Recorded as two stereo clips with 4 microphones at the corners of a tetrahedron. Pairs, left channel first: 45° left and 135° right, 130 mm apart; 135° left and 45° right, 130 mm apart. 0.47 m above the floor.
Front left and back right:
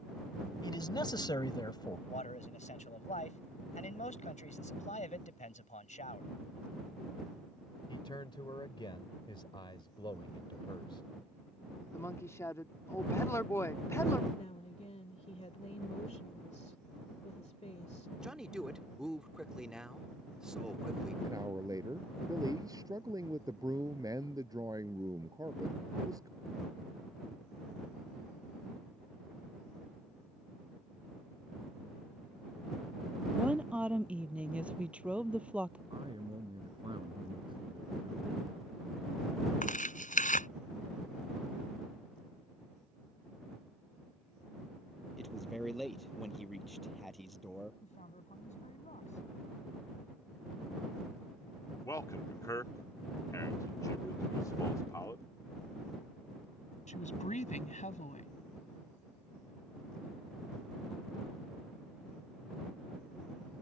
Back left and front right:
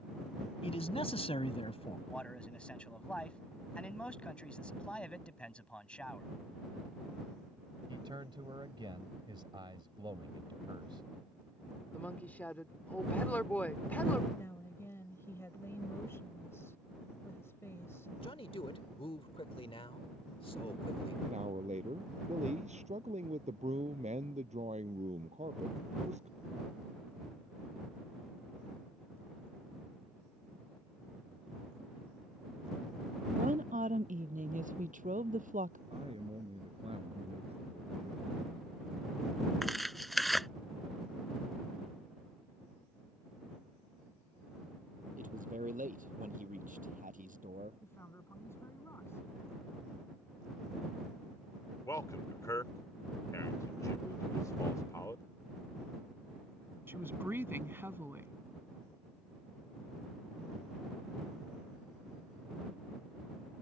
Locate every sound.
0.6 s a man speaking: 100° left
2.1 s a man speaking: 55° left
7.9 s a man speaking: straight ahead
11.9 s a woman speaking: 80° left
14.4 s a woman speaking: 70° left
18.2 s a man speaking: 140° left
21.2 s a man speaking: 75° right
33.4 s a woman speaking: 55° right
35.9 s a man speaking: 85° right
39.6 s tearing paper: 45° left
45.2 s a man speaking: 45° right
47.8 s a man speaking: 65° left
51.9 s a man speaking: 90° left
56.9 s a woman speaking: 30° left